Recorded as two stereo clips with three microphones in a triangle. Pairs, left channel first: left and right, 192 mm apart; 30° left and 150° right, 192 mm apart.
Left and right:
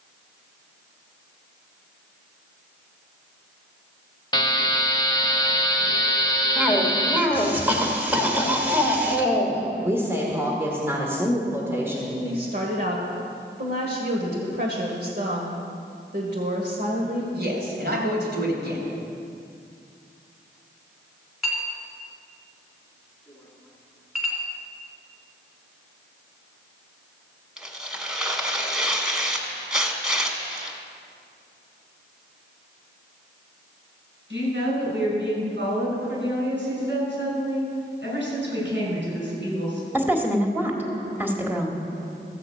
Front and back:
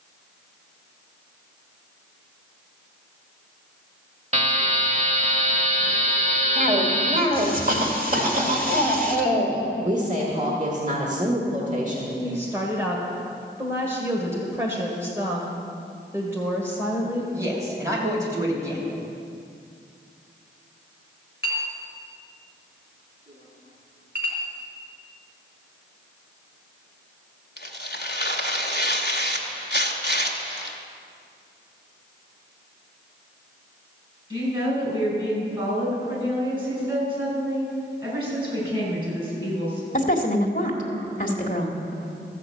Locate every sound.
4.3 s a buzzer: 160° left, 1.0 m
6.5 s a cough: 170° right, 1.9 m
9.8 s a woman speaking: 160° right, 1.5 m
12.2 s a woman speaking: 75° right, 1.6 m
17.3 s a man speaking: 80° right, 3 m
21.4 s a clink: straight behind, 3.5 m
27.6 s tearing paper: 5° right, 1.3 m
34.3 s a woman speaking: 85° right, 5.5 m
39.9 s a woman speaking: 10° right, 1.7 m